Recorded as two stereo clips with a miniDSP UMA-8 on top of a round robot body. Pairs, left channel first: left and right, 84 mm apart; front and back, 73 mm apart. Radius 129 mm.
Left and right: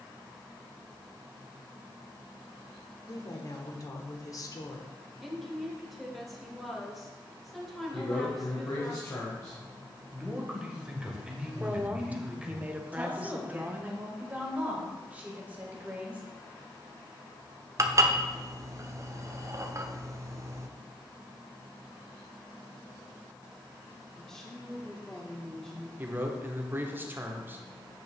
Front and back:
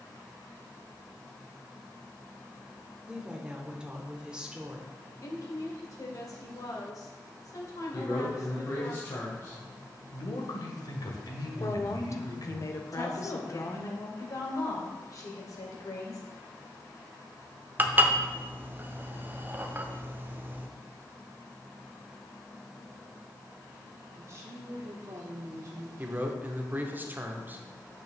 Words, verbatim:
Levi now went on with his story. Incommunicative as he was, sometime he wrote in the briefest terms, nor could he think of anyone For a long time he made a practice of drawing. It won't be gone long, she had said to Griggs. He wrote in the briefest terms,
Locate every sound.
3.1 s a woman speaking: 105° left, 1.6 m
5.2 s a woman speaking: straight ahead, 2 m
7.9 s a man speaking: 45° left, 2.5 m
10.1 s a man speaking: 15° right, 1.8 m
11.6 s a woman speaking: 25° right, 1.2 m
12.9 s a woman speaking: 25° right, 2.5 m
17.8 s dishes clattering: 125° right, 1.0 m
24.2 s a woman speaking: 170° left, 1.2 m
26.0 s a man speaking: 135° right, 1.3 m